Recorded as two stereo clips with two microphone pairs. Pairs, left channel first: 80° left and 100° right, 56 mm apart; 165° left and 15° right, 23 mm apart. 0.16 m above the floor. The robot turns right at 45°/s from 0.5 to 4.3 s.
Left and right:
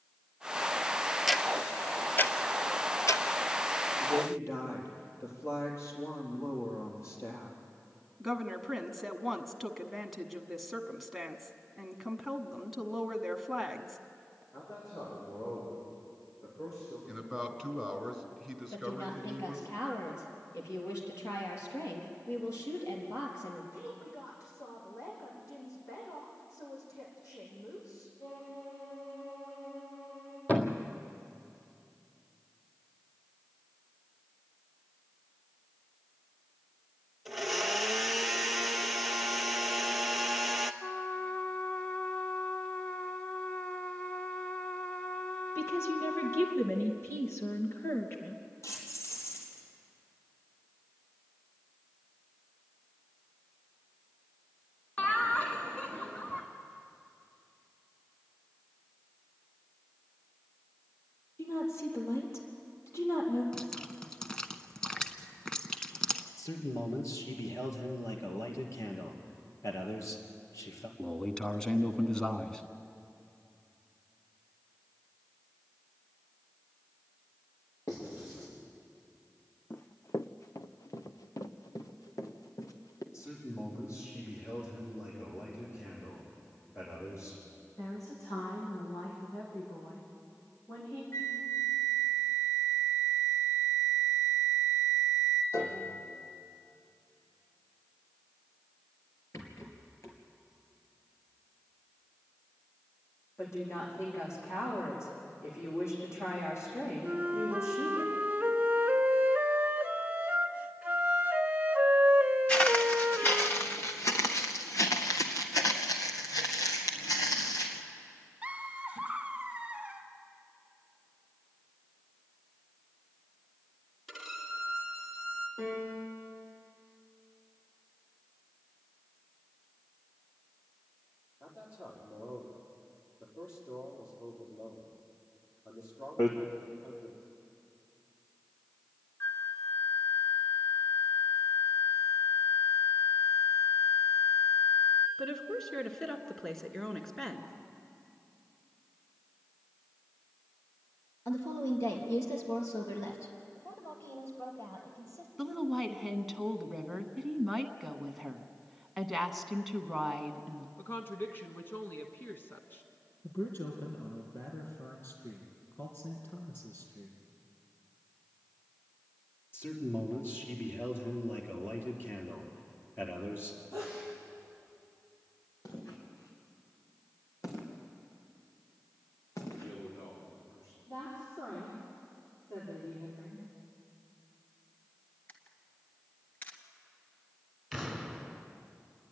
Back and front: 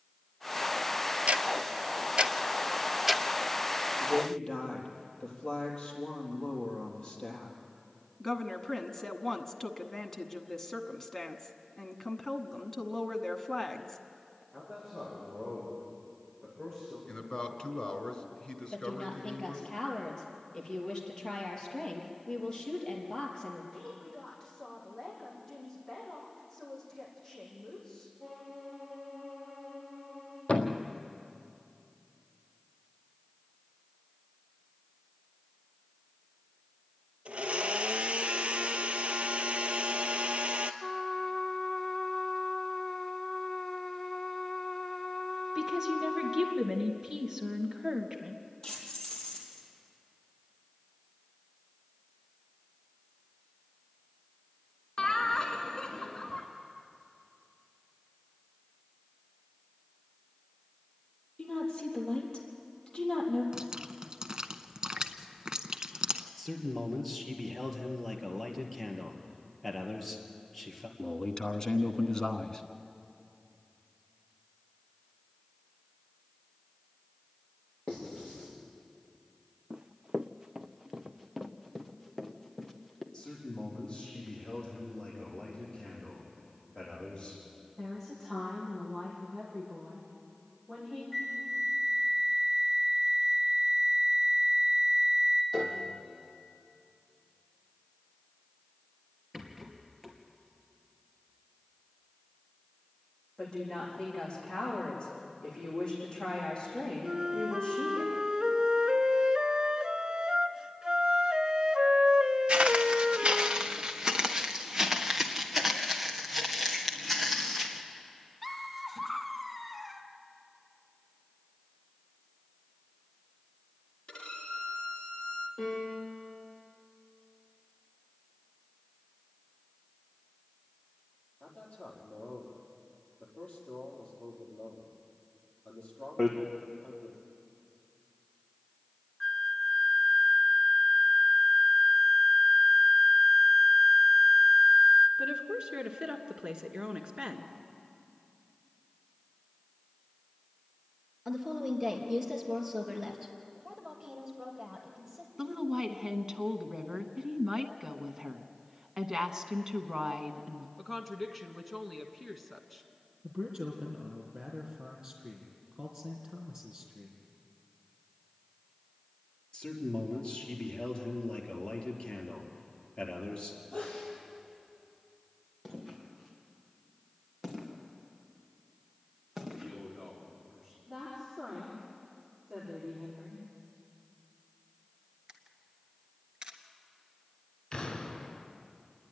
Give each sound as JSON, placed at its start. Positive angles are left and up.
{"t": 1.3, "sound": "ticking", "azimuth_deg": -15, "distance_m": 0.6}
{"t": 4.0, "sound": "a woman speaking", "azimuth_deg": 105, "distance_m": 4.0}
{"t": 8.2, "sound": "a woman speaking", "azimuth_deg": 175, "distance_m": 1.1}
{"t": 14.5, "sound": "a man speaking", "azimuth_deg": 95, "distance_m": 9.0}
{"t": 17.1, "sound": "a man speaking", "azimuth_deg": 165, "distance_m": 2.0}
{"t": 18.7, "sound": "a woman speaking", "azimuth_deg": 110, "distance_m": 4.0}
{"t": 23.7, "sound": "a woman speaking", "azimuth_deg": 95, "distance_m": 6.5}
{"t": 28.2, "sound": "a violin", "azimuth_deg": 70, "distance_m": 7.5}
{"t": 30.5, "sound": "a thud", "azimuth_deg": 145, "distance_m": 1.6}
{"t": 37.2, "sound": "a blender", "azimuth_deg": -10, "distance_m": 0.8}
{"t": 40.8, "sound": "a trumpet", "azimuth_deg": 130, "distance_m": 0.6}
{"t": 45.5, "sound": "a woman speaking", "azimuth_deg": 55, "distance_m": 2.0}
{"t": 48.6, "sound": "keys jangling", "azimuth_deg": 110, "distance_m": 3.5}
{"t": 55.0, "sound": "laughter", "azimuth_deg": 135, "distance_m": 1.4}
{"t": 61.4, "sound": "a woman speaking", "azimuth_deg": 120, "distance_m": 3.5}
{"t": 63.5, "sound": "dripping", "azimuth_deg": 10, "distance_m": 0.8}
{"t": 66.4, "sound": "a man speaking", "azimuth_deg": 85, "distance_m": 3.0}
{"t": 71.0, "sound": "a man speaking", "azimuth_deg": 150, "distance_m": 1.1}
{"t": 77.9, "sound": "writing", "azimuth_deg": 100, "distance_m": 7.5}
{"t": 79.7, "sound": "running footsteps", "azimuth_deg": 30, "distance_m": 0.6}
{"t": 83.1, "sound": "a man speaking", "azimuth_deg": 115, "distance_m": 8.5}
{"t": 87.8, "sound": "a woman speaking", "azimuth_deg": 85, "distance_m": 10.0}
{"t": 91.1, "sound": "a flute", "azimuth_deg": 70, "distance_m": 2.0}
{"t": 95.5, "sound": "a piano", "azimuth_deg": 60, "distance_m": 3.5}
{"t": 99.3, "sound": "a rattle", "azimuth_deg": 75, "distance_m": 3.0}
{"t": 103.4, "sound": "a woman speaking", "azimuth_deg": 115, "distance_m": 7.5}
{"t": 107.0, "sound": "a flute", "azimuth_deg": -50, "distance_m": 0.7}
{"t": 112.5, "sound": "footsteps", "azimuth_deg": 20, "distance_m": 1.7}
{"t": 118.4, "sound": "laughter", "azimuth_deg": -115, "distance_m": 1.5}
{"t": 124.1, "sound": "a violin", "azimuth_deg": 165, "distance_m": 2.5}
{"t": 125.6, "sound": "a piano", "azimuth_deg": 120, "distance_m": 5.5}
{"t": 131.4, "sound": "a man speaking", "azimuth_deg": 125, "distance_m": 5.0}
{"t": 136.2, "sound": "hammering", "azimuth_deg": 100, "distance_m": 2.5}
{"t": 139.2, "sound": "a flute", "azimuth_deg": 90, "distance_m": 1.9}
{"t": 145.2, "sound": "a woman speaking", "azimuth_deg": 0, "distance_m": 1.6}
{"t": 151.2, "sound": "a woman speaking", "azimuth_deg": 65, "distance_m": 3.5}
{"t": 153.6, "sound": "a woman speaking", "azimuth_deg": 45, "distance_m": 4.0}
{"t": 155.4, "sound": "a woman speaking", "azimuth_deg": -15, "distance_m": 1.1}
{"t": 160.8, "sound": "a woman speaking", "azimuth_deg": 85, "distance_m": 1.3}
{"t": 163.2, "sound": "a man speaking", "azimuth_deg": 35, "distance_m": 4.5}
{"t": 169.5, "sound": "a man speaking", "azimuth_deg": 125, "distance_m": 3.5}
{"t": 173.7, "sound": "a sneeze", "azimuth_deg": 115, "distance_m": 5.0}
{"t": 175.7, "sound": "footsteps", "azimuth_deg": 85, "distance_m": 5.5}
{"t": 179.5, "sound": "a man speaking", "azimuth_deg": 65, "distance_m": 8.5}
{"t": 180.9, "sound": "a woman speaking", "azimuth_deg": 55, "distance_m": 4.5}
{"t": 185.3, "sound": "a camera shutter", "azimuth_deg": 30, "distance_m": 1.6}
{"t": 187.7, "sound": "an explosion", "azimuth_deg": 165, "distance_m": 2.0}